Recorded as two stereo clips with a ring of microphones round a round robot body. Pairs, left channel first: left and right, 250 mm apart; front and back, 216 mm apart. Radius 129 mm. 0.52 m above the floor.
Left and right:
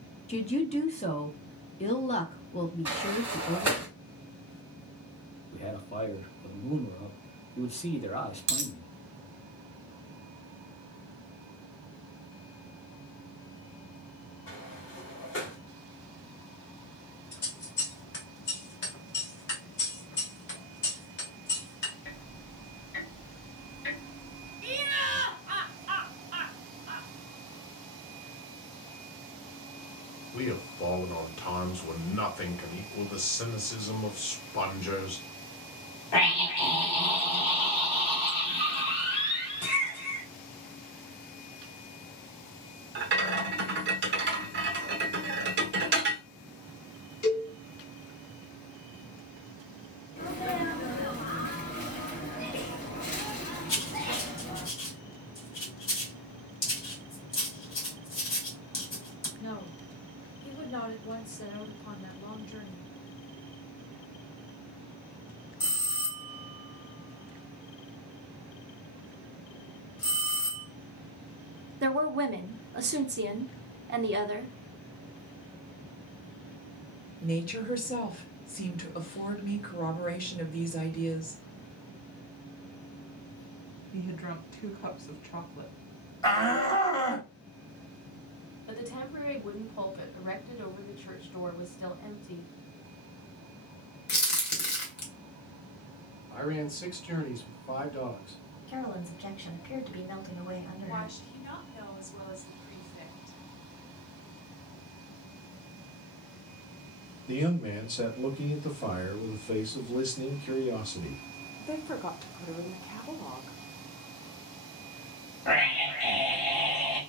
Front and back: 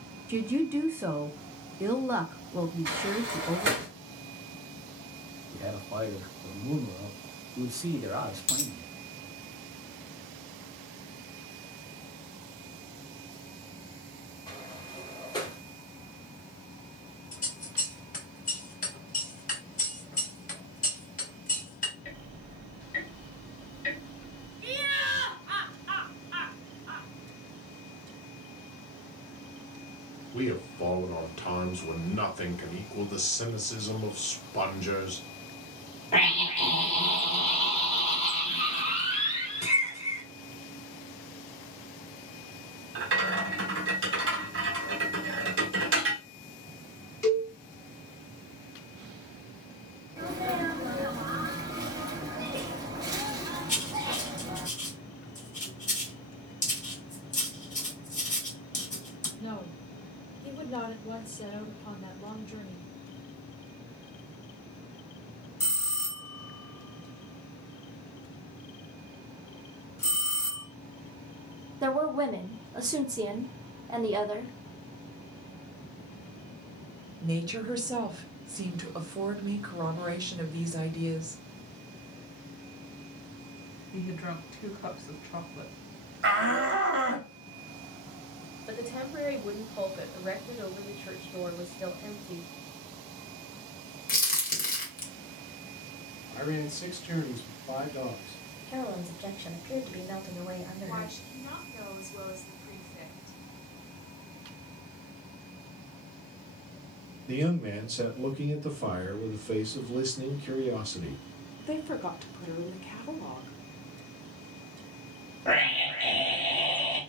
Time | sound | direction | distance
0.3 | a woman speaking | 115° left | 0.8 m
2.9 | a sliding door | 170° right | 1.6 m
5.5 | a man speaking | 125° left | 1.1 m
8.5 | a dropped coin | 40° right | 0.6 m
14.5 | a sliding door | 70° left | 1.8 m
17.3 | scissors | 50° left | 2 m
22.1 | ticking | 50° left | 2.0 m
24.6 | laughter | 145° right | 1.1 m
30.3 | a man speaking | 55° left | 1.9 m
36.1 | a scream | 60° left | 1.8 m
43.0 | a rattle | 140° right | 0.7 m
47.2 | a cowbell | 80° left | 2.5 m
50.2 | a sneeze | 120° left | 0.9 m
53.7 | writing | 55° left | 2 m
59.4 | a woman speaking | 65° left | 2 m
65.6 | a bell | 80° left | 2 m
71.8 | a woman speaking | 115° right | 0.9 m
77.2 | a woman speaking | 120° left | 1.4 m
83.9 | a woman speaking | 30° left | 1.4 m
86.2 | a shout | 165° left | 1.2 m
88.7 | a woman speaking | 70° left | 2 m
94.1 | a crack | 45° left | 1.5 m
96.3 | a man speaking | 45° left | 1.7 m
98.7 | a woman speaking | 85° left | 1.8 m
100.9 | a woman speaking | 40° left | 2.0 m
107.3 | a man speaking | 150° left | 1.4 m
111.6 | a woman speaking | 25° left | 1.0 m
115.5 | a scream | 80° left | 1.9 m